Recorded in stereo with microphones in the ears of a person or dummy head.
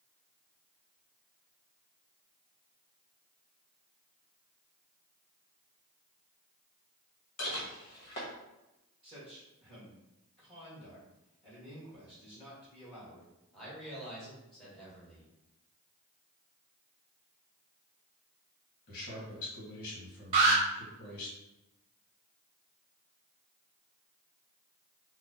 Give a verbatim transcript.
Such um, conduct at an inquest is not to be allowed. "I realize it," said Everly. A sharp exclamation from uh, Kid Price.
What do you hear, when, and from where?
7.4 s dishes clattering: 40° left (ahead or behind), 1.2 m
9.0 s a man speaking: centre (ahead or behind), 1.4 m
13.5 s a man speaking: centre (ahead or behind), 1.6 m
18.9 s a man speaking: 55° left (ahead or behind), 1.4 m
20.3 s an alarm: 30° right (ahead or behind), 1.2 m